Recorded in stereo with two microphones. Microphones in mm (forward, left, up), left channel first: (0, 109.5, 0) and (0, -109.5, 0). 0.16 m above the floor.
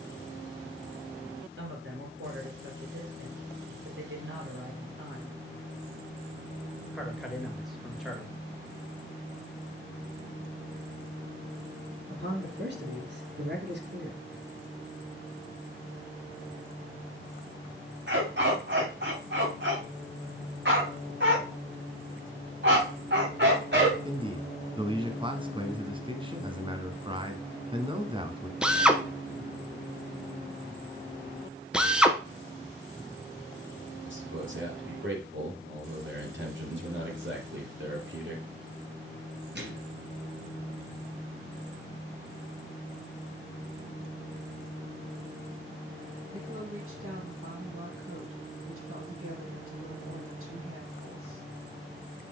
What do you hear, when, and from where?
1.6 s a man speaking: 65° right (ahead or behind), 3.5 m
6.9 s a man speaking: centre (ahead or behind), 2.5 m
12.1 s a man speaking: 55° right (ahead or behind), 2.5 m
18.1 s a dog barking: 60° right (ahead or behind), 5.5 m
24.1 s a man speaking: 25° right (ahead or behind), 1.3 m
28.6 s a drill: 5° right (ahead or behind), 0.9 m
34.0 s a man speaking: 65° right (ahead or behind), 3.5 m
39.5 s a microwave: 55° right (ahead or behind), 2.5 m
46.3 s a woman speaking: 75° right (ahead or behind), 5.5 m